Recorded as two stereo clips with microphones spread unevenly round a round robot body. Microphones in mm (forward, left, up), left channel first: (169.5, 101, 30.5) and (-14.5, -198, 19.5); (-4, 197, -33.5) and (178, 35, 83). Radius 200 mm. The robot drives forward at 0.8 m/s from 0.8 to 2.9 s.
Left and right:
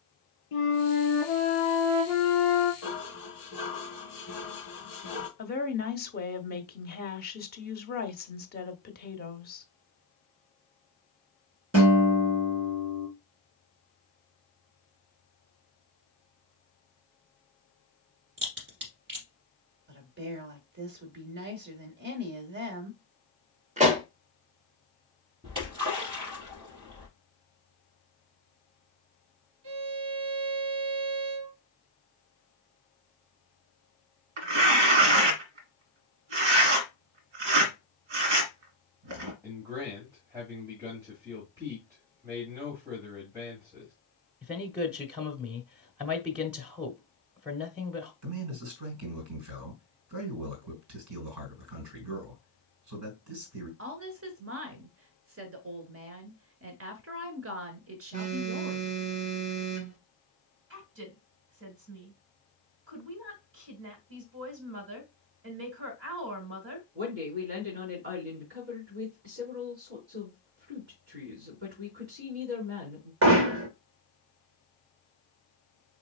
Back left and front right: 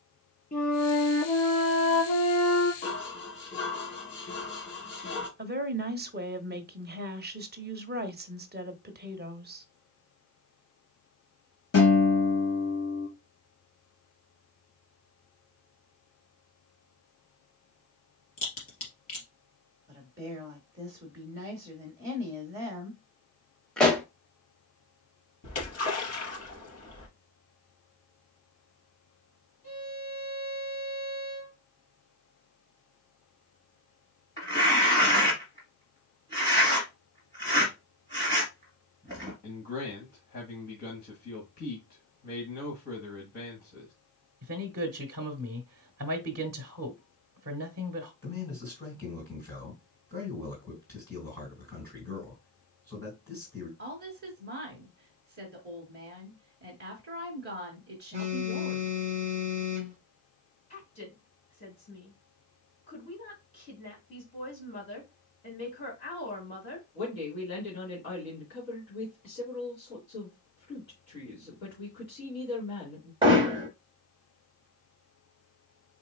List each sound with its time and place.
0.5 s a flute: 80° left, 2 m; by 2.7 s 120° left, 2.5 m
2.8 s dishes clattering: 115° left, 1.6 m; by 5.3 s 120° left, 1.6 m
5.4 s a woman speaking: 25° left, 1.0 m
11.7 s a guitar: straight behind, 1.9 m
18.4 s a crack: 175° left, 2 m
19.9 s a woman speaking: 150° right, 1.0 m
23.8 s a pop: straight behind, 0.9 m
25.4 s a splash: 160° left, 3 m
29.6 s a violin: 150° right, 1.8 m
34.4 s tearing paper: 145° right, 1.6 m
39.4 s a man speaking: 155° left, 1.5 m
44.4 s a man speaking: 40° right, 1.1 m
48.2 s a man speaking: 155° right, 2.5 m
53.8 s a woman speaking: 115° right, 1.3 m
58.1 s a phone buzzing: 135° right, 1.0 m
60.7 s a woman speaking: 175° right, 2 m
67.0 s a woman speaking: 175° left, 2.5 m
73.2 s hammering: 140° right, 0.9 m